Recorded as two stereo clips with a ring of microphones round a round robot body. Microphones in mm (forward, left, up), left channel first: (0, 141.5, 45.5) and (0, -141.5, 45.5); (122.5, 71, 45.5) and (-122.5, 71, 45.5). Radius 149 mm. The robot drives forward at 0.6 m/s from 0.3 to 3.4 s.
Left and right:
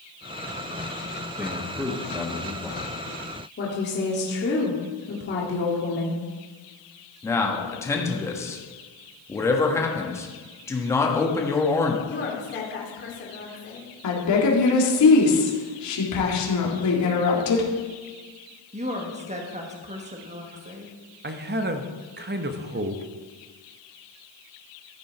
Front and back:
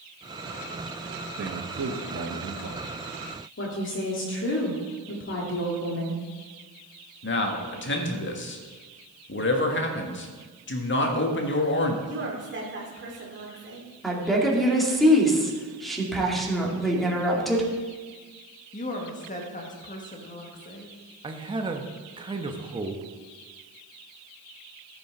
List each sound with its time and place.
1.4 s a man speaking: 170° right, 1.0 m; by 3.0 s 175° right, 1.7 m
3.6 s a woman speaking: 35° left, 1.5 m
7.2 s a man speaking: 15° left, 1.4 m
12.1 s a woman speaking: 140° left, 2.5 m
14.0 s a woman speaking: 90° left, 2 m
18.7 s a woman speaking: 35° right, 1.1 m
21.2 s a man speaking: 120° right, 0.8 m